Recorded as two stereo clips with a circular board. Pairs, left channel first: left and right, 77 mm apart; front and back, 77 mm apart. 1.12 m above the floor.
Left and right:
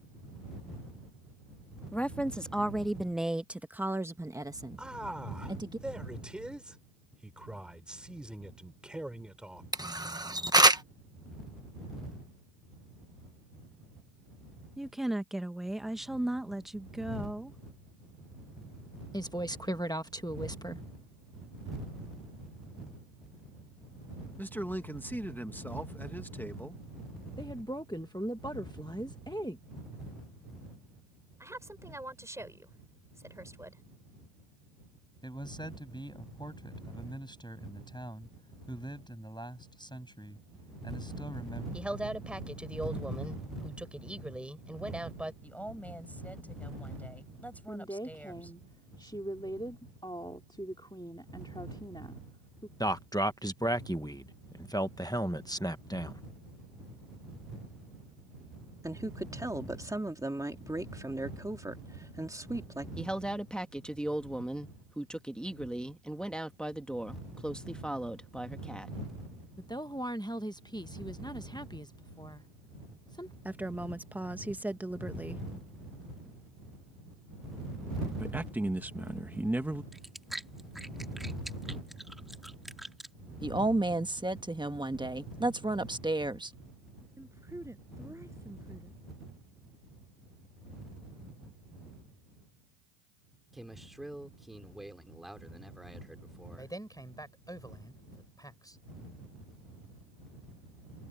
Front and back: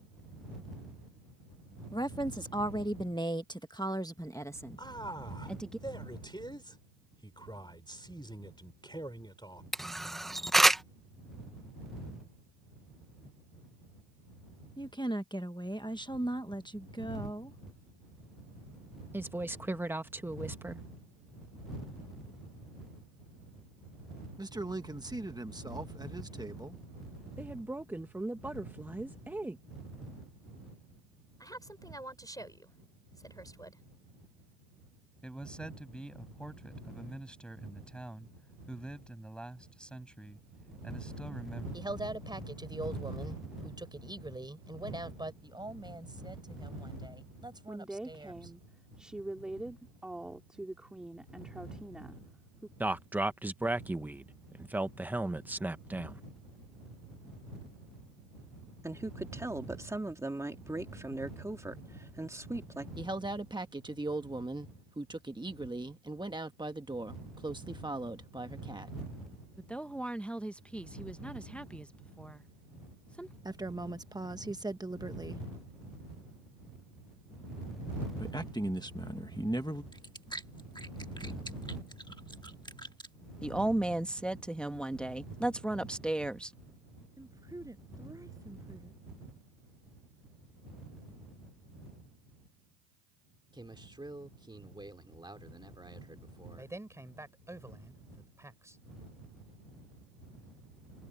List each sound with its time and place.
1.9 s a woman speaking: 20° left; by 5.8 s 85° right
4.8 s a man speaking: 10° right
9.7 s a camera shutter: 85° right
14.8 s a woman speaking: 5° right
19.1 s a woman speaking: 120° left
24.4 s a man speaking: 155° left
27.4 s a woman speaking: 115° left
31.4 s a woman speaking: 40° right
35.2 s a man speaking: 75° left
41.7 s a woman speaking: 165° right
45.4 s a woman speaking: 160° left
47.7 s a woman speaking: 100° left
52.8 s a man speaking: 115° left
58.8 s a woman speaking: 130° right
63.0 s a woman speaking: 170° left
69.6 s a woman speaking: 75° left
73.5 s a woman speaking: 155° right
78.2 s a man speaking: 25° right
79.9 s chewing: straight ahead
83.4 s a woman speaking: 80° right
87.2 s a woman speaking: 140° right
93.5 s a man speaking: 175° right
96.6 s a man speaking: 130° left